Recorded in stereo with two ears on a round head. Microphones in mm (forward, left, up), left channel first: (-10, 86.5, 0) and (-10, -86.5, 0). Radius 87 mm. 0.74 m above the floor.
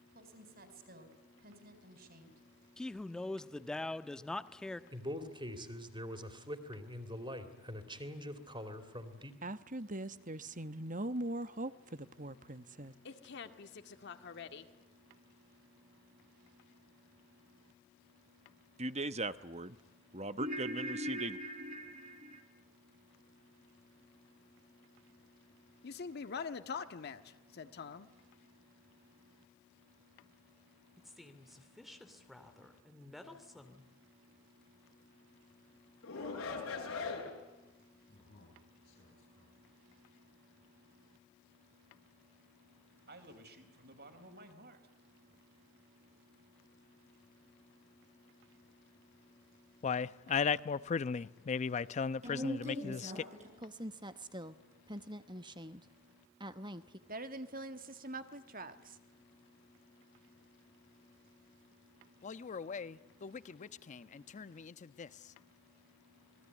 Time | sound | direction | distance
0.1 | a woman speaking | 55° right (ahead or behind) | 4.5 m
2.8 | a man speaking | 5° left (ahead or behind) | 1.1 m
4.9 | a man speaking | 25° right (ahead or behind) | 3 m
9.4 | a woman speaking | 45° right (ahead or behind) | 0.9 m
13.1 | a woman speaking | 65° left (ahead or behind) | 2 m
18.8 | a man speaking | 35° right (ahead or behind) | 0.8 m
20.4 | a ringtone | 45° right (ahead or behind) | 3 m
25.8 | a man speaking | 60° left (ahead or behind) | 1.5 m
31.0 | a woman speaking | centre (ahead or behind) | 2.5 m
36.0 | a shout | 85° left | 8 m
38.1 | a man speaking | 45° left (ahead or behind) | 9 m
43.1 | a man speaking | 60° right (ahead or behind) | 4 m
49.8 | a man speaking | 35° left (ahead or behind) | 0.6 m
52.2 | a woman speaking | 35° right (ahead or behind) | 9 m
53.6 | a woman speaking | 25° right (ahead or behind) | 0.8 m
57.1 | a woman speaking | 45° right (ahead or behind) | 1.5 m
62.2 | a man speaking | 40° left (ahead or behind) | 0.9 m